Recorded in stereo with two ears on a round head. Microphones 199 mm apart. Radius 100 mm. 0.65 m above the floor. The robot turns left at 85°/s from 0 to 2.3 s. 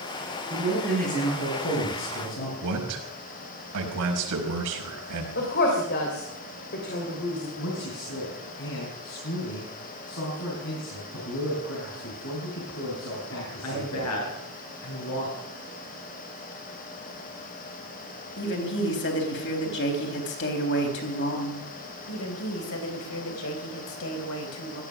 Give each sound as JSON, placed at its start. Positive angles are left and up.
{"t": 0.5, "sound": "a man speaking", "azimuth_deg": -150, "distance_m": 8.5}
{"t": 2.6, "sound": "a man speaking", "side_deg": -75, "distance_m": 5.0}
{"t": 5.3, "sound": "a woman speaking", "side_deg": 45, "distance_m": 3.0}
{"t": 7.6, "sound": "a man speaking", "side_deg": 60, "distance_m": 5.0}
{"t": 13.6, "sound": "a man speaking", "side_deg": 75, "distance_m": 9.0}
{"t": 18.4, "sound": "a woman speaking", "side_deg": 55, "distance_m": 4.0}
{"t": 22.1, "sound": "a woman speaking", "side_deg": 70, "distance_m": 4.0}